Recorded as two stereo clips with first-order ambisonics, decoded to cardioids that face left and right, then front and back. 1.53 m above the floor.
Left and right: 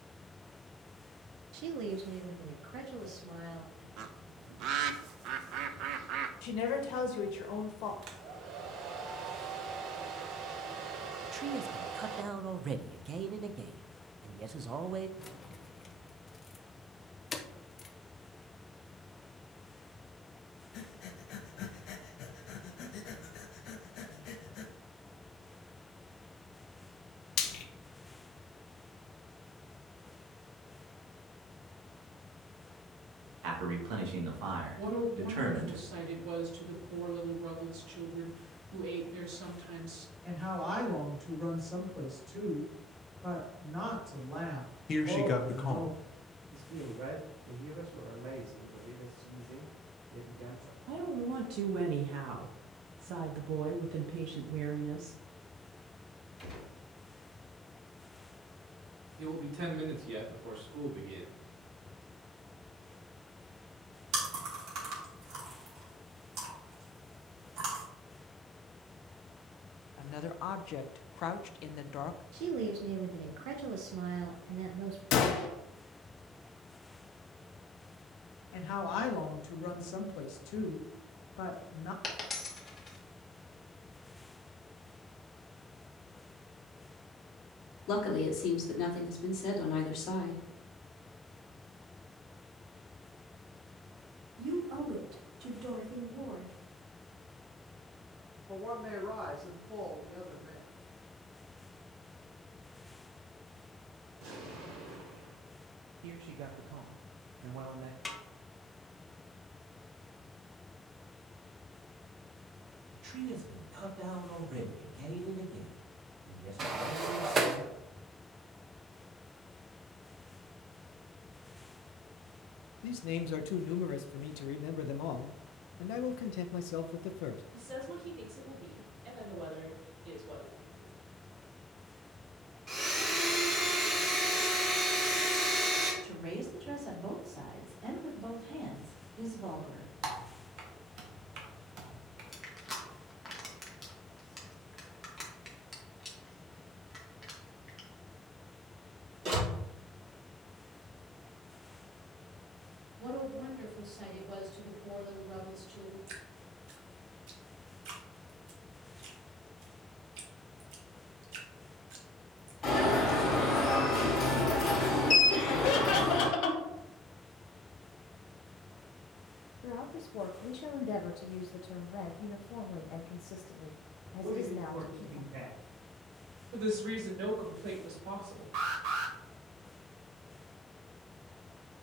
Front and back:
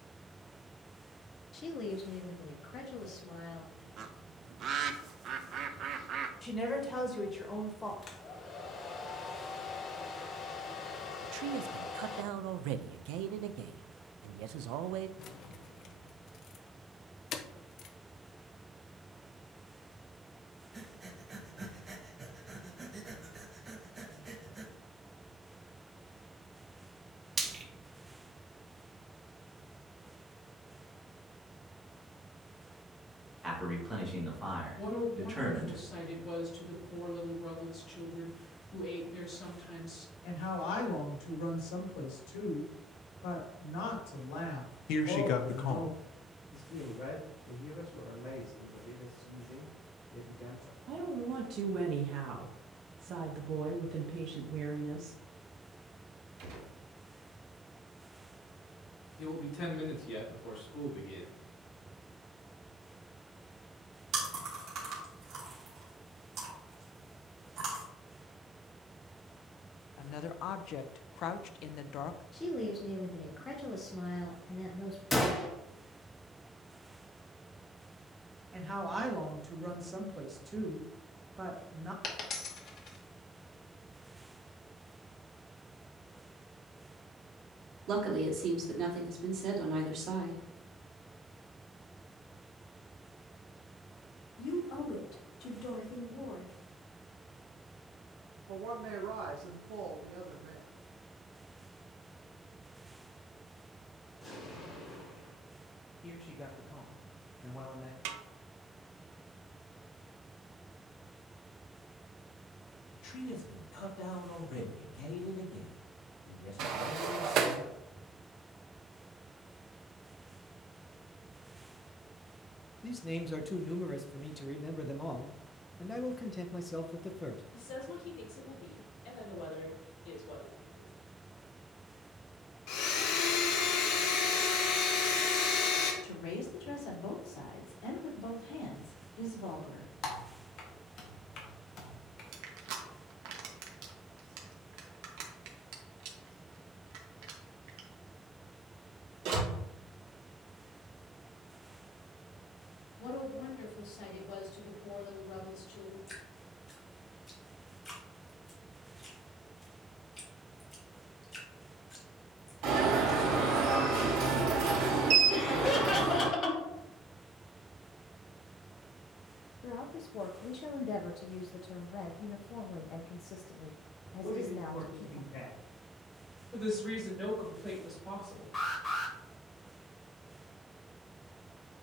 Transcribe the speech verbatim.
She leaves me with an incredulous smile. She never tells you it's your own fault. The tree has been cut down already, again and again, and yet as always... After replenishing the fire, determined to decided was to the poor little rugless children who ate there sometimes. And how I long to run someplace too, but not to laugh. Here she got the call. It's being read. The viewers were amazed at the reader's soothing, yet gentle. I don't want to anyhow, sighed the boy with impatient weariness. It will be ten minutes yet before school begins. Another object crouched in the dark. She leaves me with an incredulous smile and that most... And how I long to run someplace too, but not... Luckily, it seems that nothing has been said on either side. You owe it to Dorothy Ward. For one may rise and fall the other may. Here she got the call, and well met. The tree has been cut down already, again and again. And yes, these names are too numerous for me to remember them all, and I will content myself with the first. He says what he thinks it will be, and then the weather is what it will be. To raise the dress on both sides and with both hands is vulgar. What a wonderful sight it was to the poor little rebels children. Throughout this work, we shall endeavor to use the term read uniformly and consistently, as it is now to become. For this reason, no complaint was possible.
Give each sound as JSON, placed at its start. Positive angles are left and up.
{"t": 1.5, "sound": "a woman speaking", "azimuth_deg": -70, "distance_m": 0.7}
{"t": 4.0, "sound": "a bird", "azimuth_deg": -130, "distance_m": 0.6}
{"t": 6.4, "sound": "a woman speaking", "azimuth_deg": 80, "distance_m": 1.3}
{"t": 8.0, "sound": "a hair dryer", "azimuth_deg": -55, "distance_m": 0.8}
{"t": 11.2, "sound": "a man speaking", "azimuth_deg": -155, "distance_m": 0.5}
{"t": 15.2, "sound": "keys jangling", "azimuth_deg": 30, "distance_m": 0.6}
{"t": 20.7, "sound": "breathing", "azimuth_deg": 110, "distance_m": 0.9}
{"t": 27.4, "sound": "frying", "azimuth_deg": 110, "distance_m": 0.8}
{"t": 33.4, "sound": "a man speaking", "azimuth_deg": -95, "distance_m": 2.0}
{"t": 34.8, "sound": "a woman speaking", "azimuth_deg": -75, "distance_m": 2.5}
{"t": 40.2, "sound": "a woman speaking", "azimuth_deg": -10, "distance_m": 3.0}
{"t": 44.9, "sound": "a man speaking", "azimuth_deg": 30, "distance_m": 0.9}
{"t": 46.5, "sound": "a man speaking", "azimuth_deg": -65, "distance_m": 2.5}
{"t": 50.9, "sound": "a woman speaking", "azimuth_deg": -130, "distance_m": 1.0}
{"t": 56.4, "sound": "a gunshot", "azimuth_deg": -165, "distance_m": 3.5}
{"t": 59.2, "sound": "a man speaking", "azimuth_deg": -55, "distance_m": 4.0}
{"t": 64.1, "sound": "chewing", "azimuth_deg": -130, "distance_m": 2.5}
{"t": 70.0, "sound": "a woman speaking", "azimuth_deg": 50, "distance_m": 0.6}
{"t": 72.3, "sound": "a woman speaking", "azimuth_deg": -80, "distance_m": 1.0}
{"t": 75.1, "sound": "a gunshot", "azimuth_deg": 80, "distance_m": 1.1}
{"t": 78.5, "sound": "a woman speaking", "azimuth_deg": 105, "distance_m": 1.1}
{"t": 82.0, "sound": "a dropped coin", "azimuth_deg": 30, "distance_m": 1.1}
{"t": 87.9, "sound": "a woman speaking", "azimuth_deg": 135, "distance_m": 2.5}
{"t": 94.4, "sound": "a woman speaking", "azimuth_deg": -45, "distance_m": 3.0}
{"t": 98.5, "sound": "a woman speaking", "azimuth_deg": 175, "distance_m": 1.3}
{"t": 104.1, "sound": "an explosion", "azimuth_deg": -80, "distance_m": 3.0}
{"t": 106.0, "sound": "a man speaking", "azimuth_deg": -80, "distance_m": 0.8}
{"t": 108.0, "sound": "a snare drum", "azimuth_deg": 170, "distance_m": 0.7}
{"t": 112.9, "sound": "a man speaking", "azimuth_deg": -40, "distance_m": 2.5}
{"t": 116.6, "sound": "a sliding door", "azimuth_deg": -155, "distance_m": 0.9}
{"t": 122.8, "sound": "a man speaking", "azimuth_deg": 85, "distance_m": 0.6}
{"t": 127.5, "sound": "a woman speaking", "azimuth_deg": -40, "distance_m": 4.0}
{"t": 132.7, "sound": "a blender", "azimuth_deg": -10, "distance_m": 1.2}
{"t": 136.0, "sound": "a woman speaking", "azimuth_deg": -20, "distance_m": 3.0}
{"t": 140.0, "sound": "typing on a keyboard", "azimuth_deg": -50, "distance_m": 1.7}
{"t": 142.3, "sound": "crushing", "azimuth_deg": -175, "distance_m": 1.5}
{"t": 149.2, "sound": "a door slam", "azimuth_deg": -150, "distance_m": 3.0}
{"t": 153.0, "sound": "a woman speaking", "azimuth_deg": -20, "distance_m": 2.5}
{"t": 156.1, "sound": "dripping", "azimuth_deg": -85, "distance_m": 1.7}
{"t": 162.6, "sound": "an alarm", "azimuth_deg": 160, "distance_m": 2.5}
{"t": 165.3, "sound": "laughter", "azimuth_deg": 65, "distance_m": 1.4}
{"t": 169.6, "sound": "a woman speaking", "azimuth_deg": 50, "distance_m": 0.7}
{"t": 174.2, "sound": "a man speaking", "azimuth_deg": -50, "distance_m": 4.0}
{"t": 176.5, "sound": "a woman speaking", "azimuth_deg": -90, "distance_m": 3.5}
{"t": 178.5, "sound": "an alarm", "azimuth_deg": -75, "distance_m": 1.9}